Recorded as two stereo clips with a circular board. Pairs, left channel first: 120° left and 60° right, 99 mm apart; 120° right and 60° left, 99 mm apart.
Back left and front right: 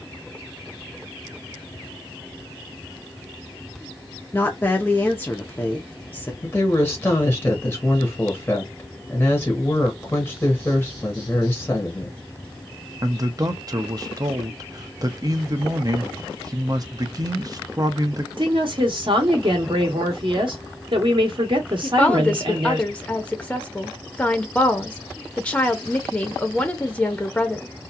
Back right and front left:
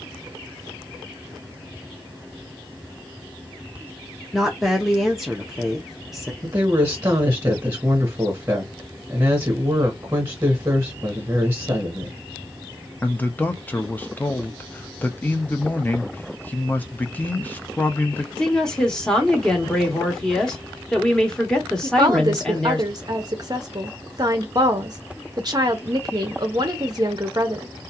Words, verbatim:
Not badly answered, Faith, said. But they were astonished at this wonderful effect, and as it were, quenched their thirst by the very sight of it. And the doctor was told that in the morning he must begin scrubbing the... Sing us his song again, brave Orpheus, that we may forget the sirens. Follow this with others as successful. Signed Bawes, the child's nickname of one of his younger brothers.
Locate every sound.
4.3 s a woman speaking: 145° left, 0.7 m
6.4 s a woman speaking: 75° left, 0.9 m
13.0 s a man speaking: 60° right, 0.6 m
18.4 s a woman speaking: 35° right, 1.1 m
21.8 s a woman speaking: 50° left, 0.6 m